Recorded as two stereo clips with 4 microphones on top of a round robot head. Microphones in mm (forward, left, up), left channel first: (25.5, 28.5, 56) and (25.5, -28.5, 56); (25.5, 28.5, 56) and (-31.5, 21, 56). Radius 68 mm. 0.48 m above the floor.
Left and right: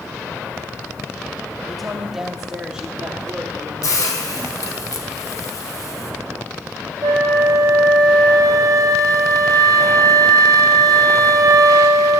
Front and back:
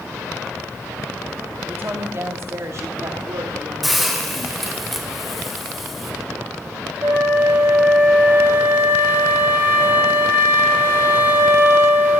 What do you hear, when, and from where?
1.7 s a woman speaking: 175° left, 1.2 m; by 4.6 s 155° right, 2.5 m
3.8 s a hiss: 100° left, 2 m
7.0 s a flute: 120° right, 1.0 m